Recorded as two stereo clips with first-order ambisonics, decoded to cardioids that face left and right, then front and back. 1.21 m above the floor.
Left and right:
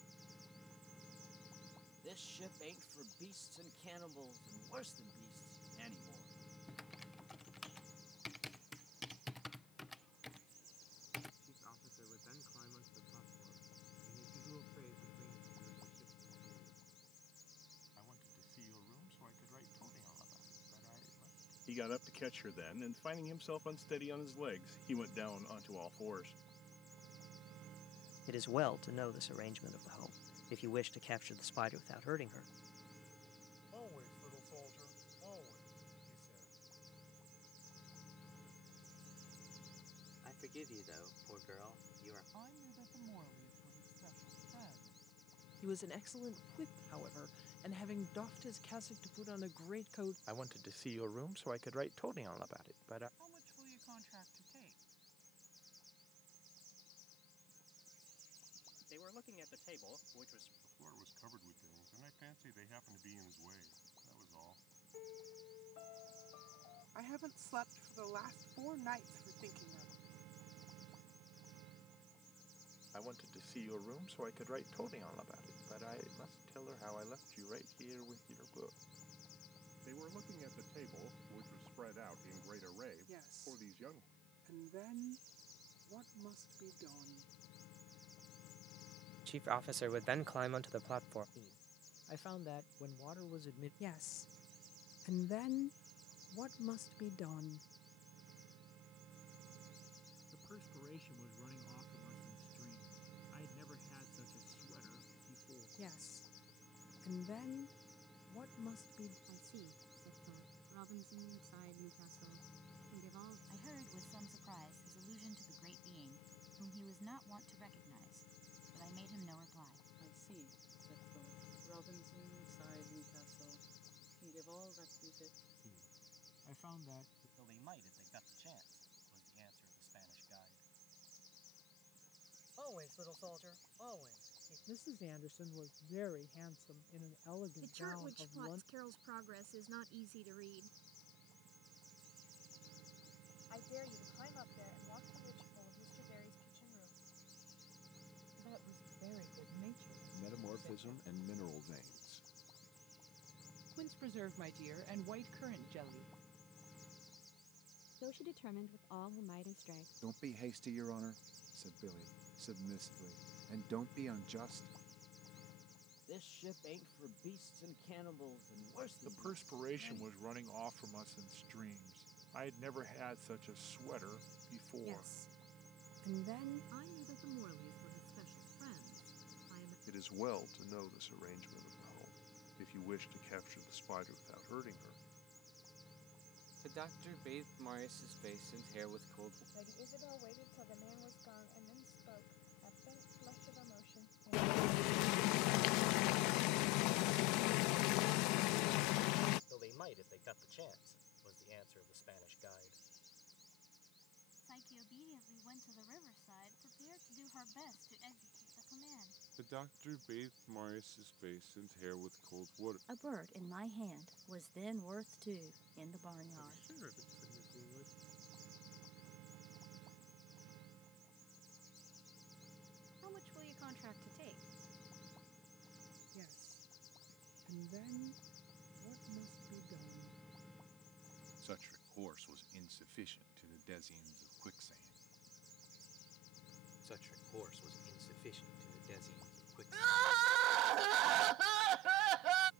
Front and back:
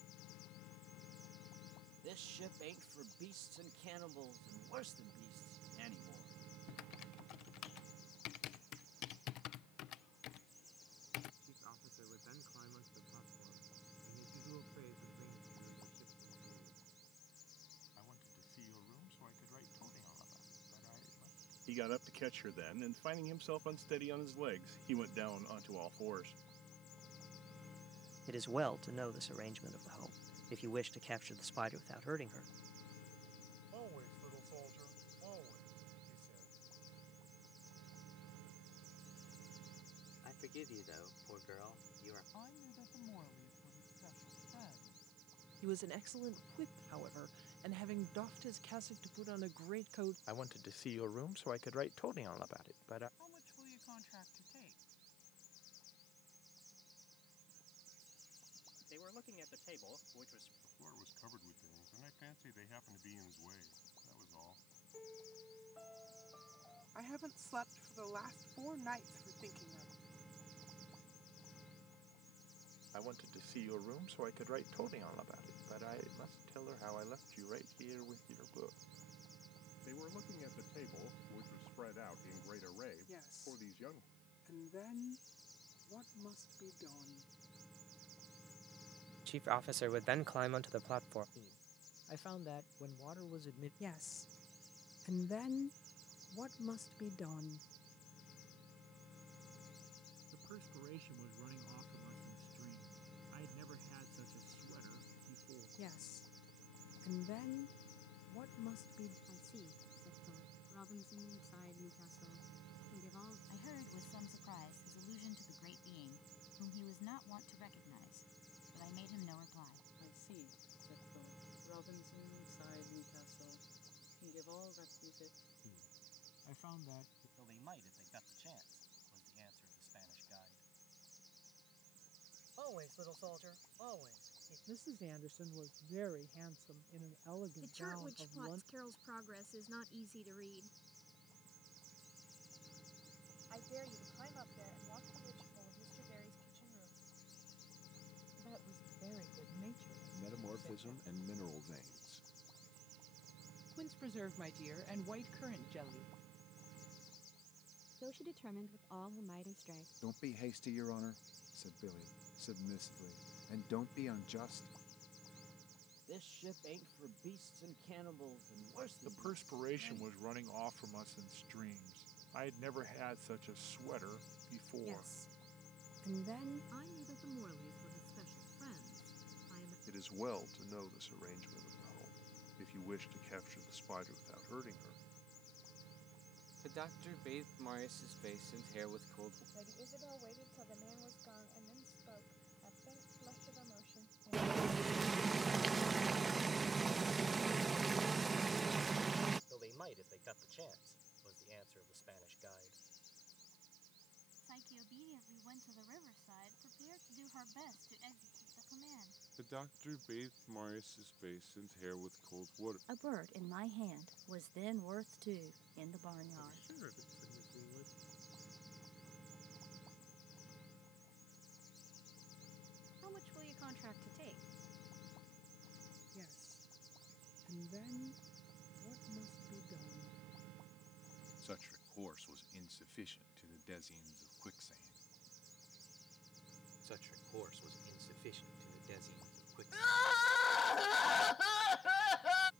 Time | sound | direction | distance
2.0 | a man speaking | 170° right | ?
6.7 | typing on a keyboard | 5° left | ?
11.4 | a man speaking | 175° left | ?
18.0 | a man speaking | 25° left | ?
21.7 | a man speaking | 160° left | ?
28.3 | a man speaking | 100° left | ?
33.7 | a man speaking | 165° left | ?
40.2 | a man speaking | 5° left | ?
42.3 | a woman speaking | 45° right | ?
45.6 | a woman speaking | 160° left | ?
50.3 | a man speaking | 15° right | ?
53.2 | a woman speaking | 35° right | ?
58.9 | a man speaking | 40° left | ?
60.6 | a man speaking | 45° right | ?
64.9 | a piano | 80° left | ?
67.0 | a woman speaking | 100° right | ?
72.9 | a man speaking | 175° right | ?
79.8 | a man speaking | 35° right | ?
83.1 | a woman speaking | 60° right | ?
89.3 | a man speaking | 145° right | ?
91.3 | a man speaking | 50° left | ?
93.8 | a woman speaking | 65° left | ?
100.3 | a man speaking | 170° left | ?
105.8 | a woman speaking | 20° left | ?
109.3 | a woman speaking | 70° right | ?
113.5 | a woman speaking | 10° right | ?
120.0 | a woman speaking | straight ahead | ?
125.6 | a man speaking | 15° left | ?
127.4 | a man speaking | 120° right | ?
132.6 | a man speaking | straight behind | ?
134.7 | a woman speaking | 130° left | ?
137.6 | a woman speaking | 95° right | ?
143.5 | a woman speaking | 115° left | ?
148.4 | a woman speaking | 90° right | ?
150.1 | a man speaking | 70° left | ?
153.8 | a woman speaking | 100° right | ?
158.0 | a woman speaking | 90° left | ?
160.0 | a man speaking | 35° right | ?
166.1 | a man speaking | 130° left | ?
169.1 | a man speaking | 150° right | ?
174.8 | a woman speaking | 105° right | ?
176.7 | a woman speaking | 100° right | ?
179.9 | a man speaking | 85° left | ?
186.6 | a man speaking | 135° right | ?
189.5 | a woman speaking | 100° left | ?
194.3 | boiling | 105° left | ?
199.5 | a man speaking | 95° left | ?
204.4 | a woman speaking | 150° left | ?
209.4 | a man speaking | 100° right | ?
212.9 | a woman speaking | 165° right | ?
216.4 | a man speaking | 5° left | ?
223.0 | a woman speaking | 125° right | ?
226.1 | a woman speaking | 90° right | ?
231.4 | a man speaking | 75° right | ?
236.8 | a man speaking | 160° left | ?
239.7 | crying | 65° right | ?